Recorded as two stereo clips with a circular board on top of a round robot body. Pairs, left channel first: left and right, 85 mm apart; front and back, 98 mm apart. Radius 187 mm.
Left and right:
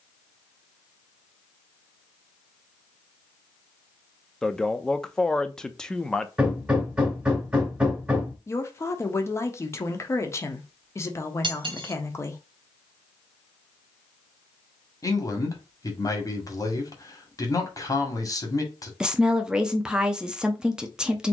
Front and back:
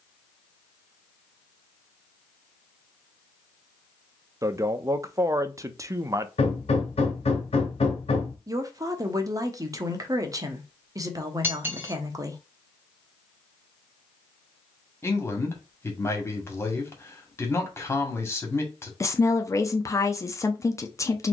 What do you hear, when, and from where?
4.4 s a man speaking: 165° left, 0.8 m
6.4 s hammering: 15° right, 1.9 m
8.5 s a woman speaking: 135° left, 1.3 m
11.4 s cutlery clinking: 110° right, 1.4 m
15.0 s a man speaking: 60° left, 2 m
19.0 s a woman speaking: 15° right, 1.0 m